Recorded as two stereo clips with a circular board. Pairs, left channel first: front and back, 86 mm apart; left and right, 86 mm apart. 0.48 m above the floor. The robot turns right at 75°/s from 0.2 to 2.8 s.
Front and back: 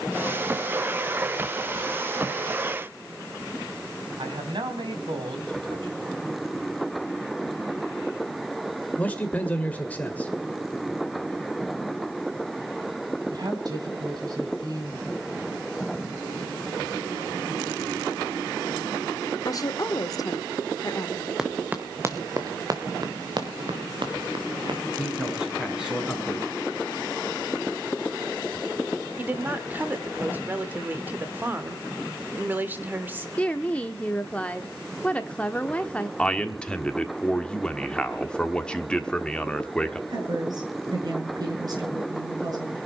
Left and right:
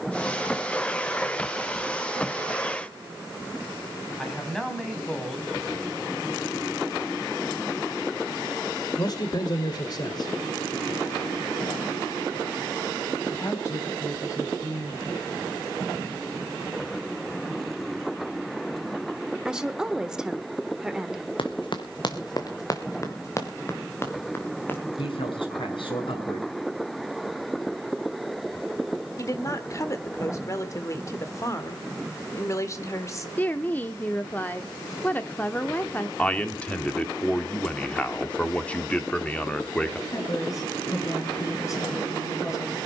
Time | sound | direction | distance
4.2 | a man speaking | 175° left | 4 m
9.0 | a man speaking | 70° left | 1.8 m
13.3 | a woman speaking | 140° left | 4 m
19.4 | a woman speaking | 10° right | 1.5 m
21.4 | running footsteps | 95° left | 1.4 m
25.0 | a man speaking | 100° left | 5.5 m
29.2 | a woman speaking | 120° left | 1.6 m
33.4 | a woman speaking | 55° left | 0.8 m
36.2 | a man speaking | 55° left | 1.3 m
40.1 | a woman speaking | 140° left | 7 m